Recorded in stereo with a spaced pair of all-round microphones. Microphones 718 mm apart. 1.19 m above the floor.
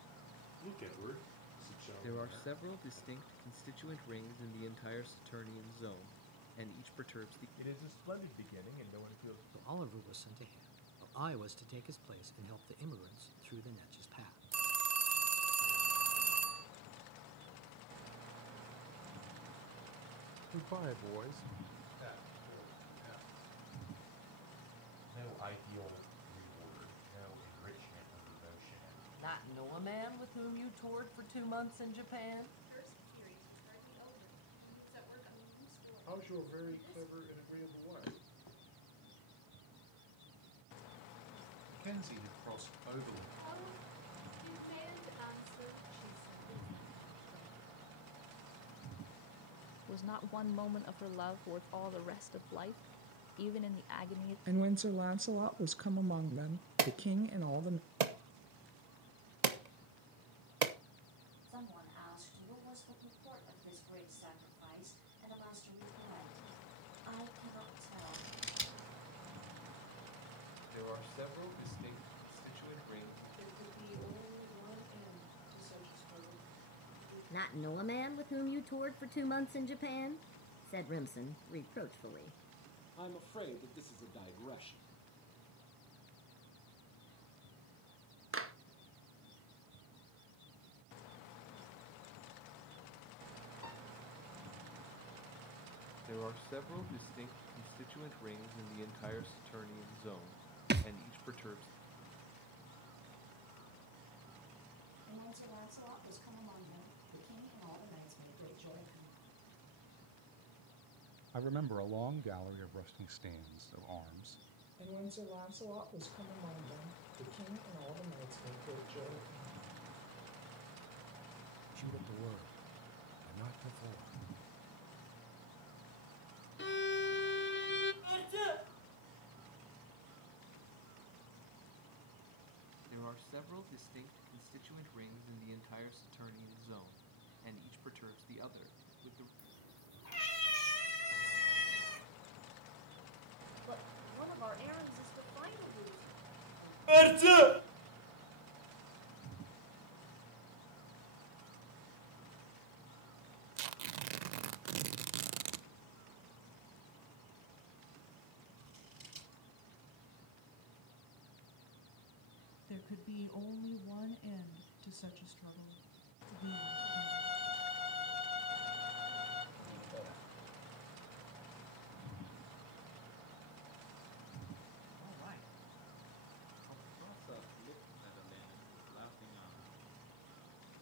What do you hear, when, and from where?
0.6 s a man speaking: 10° left (ahead or behind), 3 m
2.0 s a man speaking: 20° left (ahead or behind), 0.7 m
7.6 s a man speaking: 50° left (ahead or behind), 1.1 m
9.5 s a man speaking: 25° right (ahead or behind), 0.5 m
14.5 s a phone ringing: 65° right (ahead or behind), 1.0 m
20.5 s a man speaking: 75° right (ahead or behind), 0.7 m
22.0 s a man speaking: 40° left (ahead or behind), 5 m
25.1 s a man speaking: 5° right (ahead or behind), 6 m
29.2 s a woman speaking: 45° left (ahead or behind), 1.5 m
32.6 s a woman speaking: 35° left (ahead or behind), 3.5 m
36.1 s a man speaking: 60° left (ahead or behind), 2.5 m
38.0 s a drawer: 40° left (ahead or behind), 1.4 m
41.7 s a man speaking: 40° right (ahead or behind), 2.5 m
43.4 s a woman speaking: 75° right (ahead or behind), 2 m
49.9 s a woman speaking: 80° left, 0.6 m
54.5 s a woman speaking: 20° right (ahead or behind), 0.6 m
56.8 s an alarm: 65° right (ahead or behind), 1.3 m
61.5 s a woman speaking: 45° right (ahead or behind), 3.5 m
68.0 s scissors: 15° left (ahead or behind), 1.3 m
70.7 s a man speaking: 60° left (ahead or behind), 2 m
73.4 s a woman speaking: 50° left (ahead or behind), 6.5 m
77.3 s a woman speaking: 15° left (ahead or behind), 0.8 m
83.0 s a man speaking: 10° left (ahead or behind), 2.5 m
88.3 s a clap: 20° right (ahead or behind), 1.0 m
93.6 s a piano: 80° left, 3 m
96.1 s a man speaking: centre (ahead or behind), 1.6 m
100.7 s a thud: 15° right (ahead or behind), 0.7 m
105.1 s a woman speaking: 30° right (ahead or behind), 3.5 m
111.3 s a man speaking: 45° right (ahead or behind), 0.6 m
114.8 s a woman speaking: 10° right (ahead or behind), 4.5 m
121.8 s a man speaking: 65° right (ahead or behind), 0.8 m
126.6 s a violin: 15° left (ahead or behind), 0.6 m
128.0 s a scream: 65° left (ahead or behind), 3 m
132.9 s a man speaking: 30° right (ahead or behind), 1.2 m
139.4 s a cat meowing: 65° left (ahead or behind), 3 m
143.7 s a woman speaking: 60° right (ahead or behind), 2.5 m
146.9 s a scream: 85° right, 1.6 m
153.6 s tearing paper: 75° right (ahead or behind), 0.6 m
158.6 s scissors: 75° right (ahead or behind), 5.5 m
162.7 s a woman speaking: 30° left (ahead or behind), 1.4 m
166.4 s a violin: 35° left (ahead or behind), 0.7 m
169.6 s a man speaking: 80° left, 2.5 m
174.9 s a man speaking: 35° right (ahead or behind), 1.8 m
176.8 s a man speaking: 15° left (ahead or behind), 2.0 m